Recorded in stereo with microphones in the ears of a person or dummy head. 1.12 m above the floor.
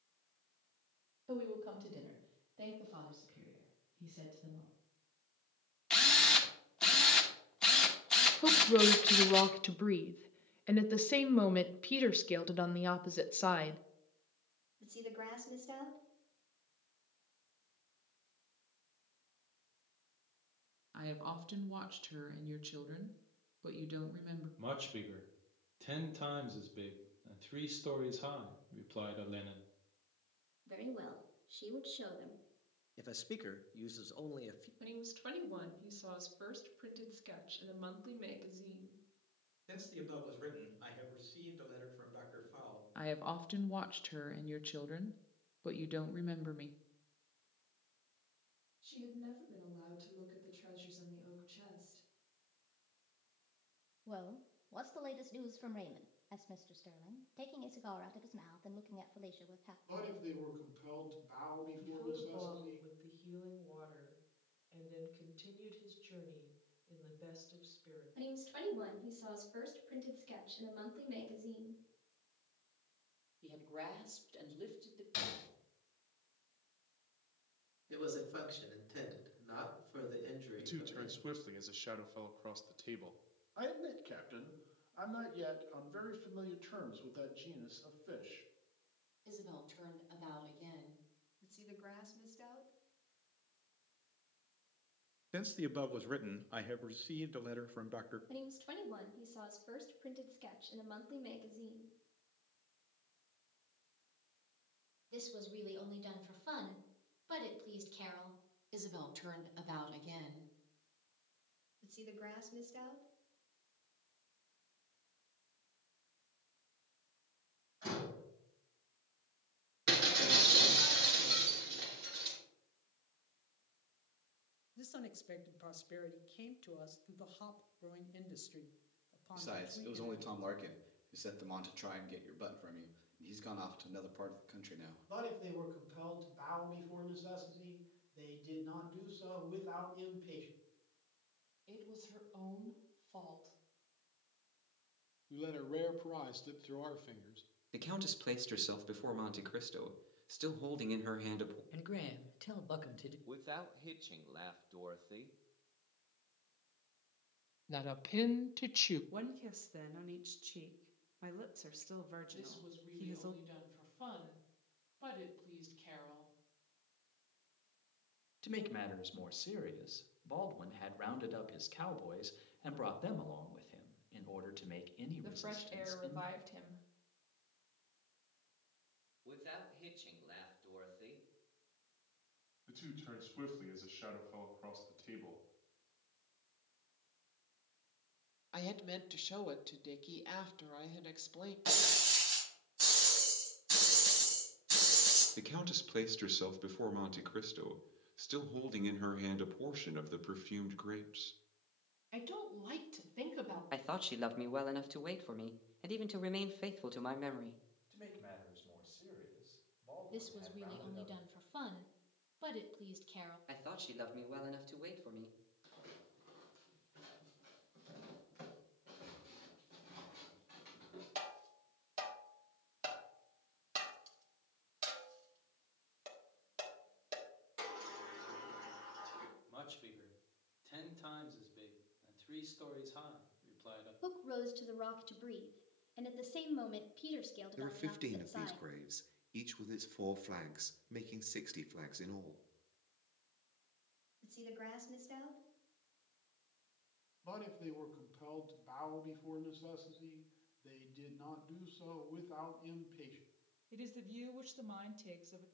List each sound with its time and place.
1.3 s a woman speaking: 25° right (ahead or behind), 1.6 m; by 4.7 s 55° right (ahead or behind), 3.5 m
5.9 s a drill: centre (ahead or behind), 1.4 m
8.4 s a woman speaking: 10° left (ahead or behind), 0.7 m
14.8 s a woman speaking: 30° right (ahead or behind), 3 m
20.9 s a woman speaking: 75° right (ahead or behind), 1.0 m
24.6 s a man speaking: 40° right (ahead or behind), 0.9 m
30.7 s a woman speaking: 75° right (ahead or behind), 2 m
33.0 s a man speaking: 15° left (ahead or behind), 0.6 m
34.8 s a woman speaking: 70° right (ahead or behind), 2 m
39.7 s a man speaking: 75° right (ahead or behind), 3.5 m
43.0 s a woman speaking: 5° left (ahead or behind), 0.6 m
48.8 s a woman speaking: 85° right, 6 m
54.1 s a woman speaking: centre (ahead or behind), 0.8 m
59.9 s a man speaking: 80° right, 6.5 m
61.8 s a woman speaking: 10° right (ahead or behind), 4 m
68.2 s a woman speaking: 85° right, 6.5 m
73.4 s a woman speaking: 50° right (ahead or behind), 4 m
75.1 s a gunshot: 45° left (ahead or behind), 1.6 m
77.9 s a man speaking: 80° right, 6.5 m
80.6 s a man speaking: 20° right (ahead or behind), 0.9 m
83.6 s a man speaking: 70° right (ahead or behind), 2 m
89.2 s a woman speaking: 60° right (ahead or behind), 5.5 m
91.4 s a woman speaking: centre (ahead or behind), 3 m
95.3 s a man speaking: 10° right (ahead or behind), 0.5 m
98.3 s a woman speaking: 25° right (ahead or behind), 2 m
105.1 s a woman speaking: 85° right, 3.5 m
108.7 s a woman speaking: 65° right (ahead or behind), 1.7 m
111.8 s a woman speaking: 55° right (ahead or behind), 3 m
117.8 s a door slam: 50° right (ahead or behind), 4.5 m
119.9 s breaking glass: 55° right (ahead or behind), 3 m
124.8 s a woman speaking: 60° left (ahead or behind), 1.0 m
129.3 s a man speaking: 45° right (ahead or behind), 1.6 m
135.1 s a man speaking: 65° right (ahead or behind), 6.5 m
141.7 s a woman speaking: 35° right (ahead or behind), 5 m
145.3 s a man speaking: 20° left (ahead or behind), 0.8 m
147.7 s a man speaking: 70° right (ahead or behind), 1.1 m
151.7 s a man speaking: 65° left (ahead or behind), 0.9 m
153.3 s a man speaking: 25° right (ahead or behind), 0.5 m
157.7 s a woman speaking: 20° left (ahead or behind), 0.5 m
159.1 s a woman speaking: 45° right (ahead or behind), 0.8 m
162.3 s a woman speaking: 50° right (ahead or behind), 5 m
168.4 s a man speaking: 55° left (ahead or behind), 1.2 m
175.2 s a woman speaking: 20° right (ahead or behind), 1.7 m
179.2 s a man speaking: 55° right (ahead or behind), 2 m
182.7 s a man speaking: 15° right (ahead or behind), 4.5 m
188.5 s a woman speaking: 25° left (ahead or behind), 1.0 m
191.7 s breaking glass: 85° right, 4 m
195.4 s a man speaking: 65° right (ahead or behind), 1.0 m
202.1 s a woman speaking: 45° right (ahead or behind), 1.8 m
203.7 s a man speaking: 5° right (ahead or behind), 0.8 m
207.9 s a man speaking: 20° right (ahead or behind), 5 m
210.1 s a woman speaking: 30° right (ahead or behind), 1.3 m
213.5 s a man speaking: 55° right (ahead or behind), 2 m
215.6 s footsteps: 70° right (ahead or behind), 4 m; by 221.1 s 55° right (ahead or behind), 6 m
221.2 s tapping: 40° right (ahead or behind), 1.8 m
227.6 s a sliding door: 80° right, 5.5 m
229.5 s a man speaking: 20° right (ahead or behind), 2.5 m
234.0 s a woman speaking: 40° left (ahead or behind), 1.2 m
237.6 s a man speaking: 45° right (ahead or behind), 0.7 m
244.2 s a woman speaking: 70° right (ahead or behind), 4 m
247.2 s a man speaking: 5° left (ahead or behind), 2 m
253.7 s a woman speaking: 40° right (ahead or behind), 1.0 m